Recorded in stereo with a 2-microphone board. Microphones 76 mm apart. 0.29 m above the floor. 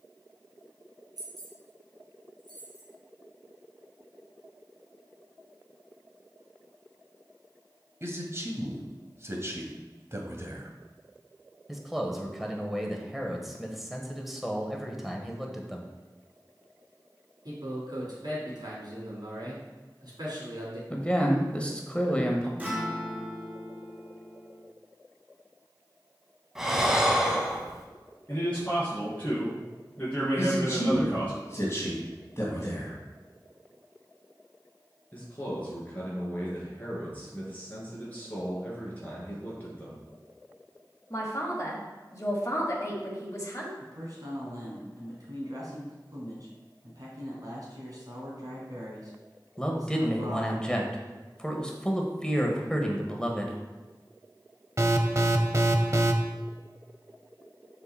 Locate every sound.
1.2 s keys jangling: 60° right (ahead or behind), 3 m; by 2.8 s 75° right (ahead or behind), 4 m
8.0 s a man speaking: 35° right (ahead or behind), 1.3 m
11.7 s a man speaking: centre (ahead or behind), 1.0 m
17.4 s a man speaking: 65° right (ahead or behind), 3.5 m
20.9 s a man speaking: 15° left (ahead or behind), 1.2 m
22.6 s a guitar: 20° right (ahead or behind), 2.5 m
26.6 s breathing: 5° right (ahead or behind), 1.3 m
28.3 s a man speaking: 20° left (ahead or behind), 3 m
30.4 s a man speaking: 35° left (ahead or behind), 2 m
35.1 s a man speaking: 20° left (ahead or behind), 4 m
41.1 s a man speaking: 40° left (ahead or behind), 1.6 m
43.8 s a man speaking: 55° right (ahead or behind), 3 m
49.6 s a man speaking: 10° left (ahead or behind), 1.1 m
54.8 s an alarm: 40° right (ahead or behind), 0.7 m